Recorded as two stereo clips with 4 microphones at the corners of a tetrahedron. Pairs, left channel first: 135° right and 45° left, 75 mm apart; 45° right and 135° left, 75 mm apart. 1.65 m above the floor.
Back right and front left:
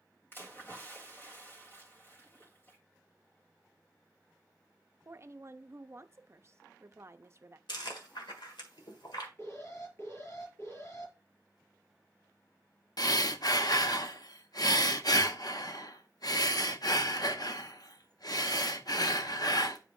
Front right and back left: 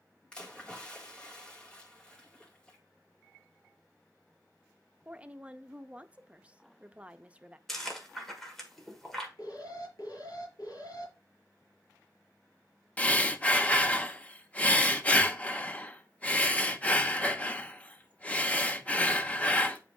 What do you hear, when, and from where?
0.3 s a splash: 110° right, 1.7 m
5.0 s a woman speaking: 70° left, 0.6 m
7.7 s chewing: 130° right, 1.6 m
9.4 s an alarm: 80° right, 6 m
13.0 s breathing: 115° right, 0.6 m